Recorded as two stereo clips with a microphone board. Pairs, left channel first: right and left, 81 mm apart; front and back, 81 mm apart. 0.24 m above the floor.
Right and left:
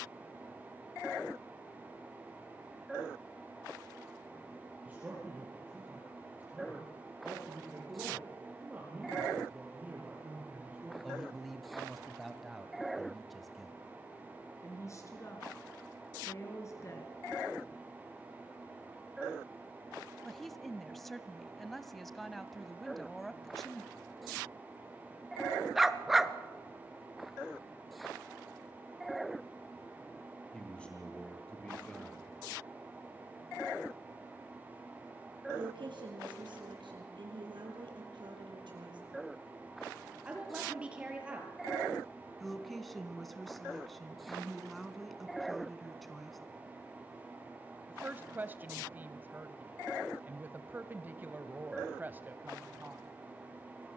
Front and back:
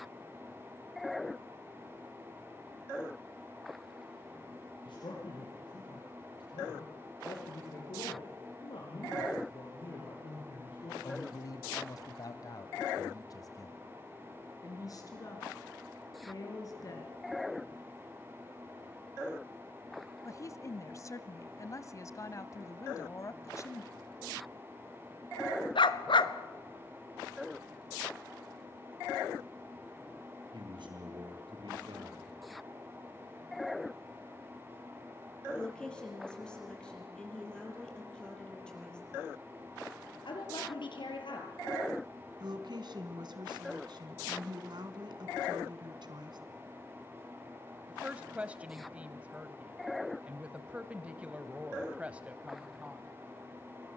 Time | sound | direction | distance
4.8 | a man speaking | 20° left | 6 m
11.0 | a man speaking | straight ahead | 1.4 m
14.6 | a woman speaking | 40° right | 4 m
20.2 | a woman speaking | 5° right | 1.1 m
25.8 | a dog barking | 5° left | 1.0 m
30.5 | a man speaking | 165° right | 4.5 m
35.5 | a woman speaking | 80° left | 6.5 m
40.2 | a woman speaking | 15° left | 5.5 m
42.4 | a woman speaking | straight behind | 1.9 m
47.9 | a woman speaking | 125° left | 1.2 m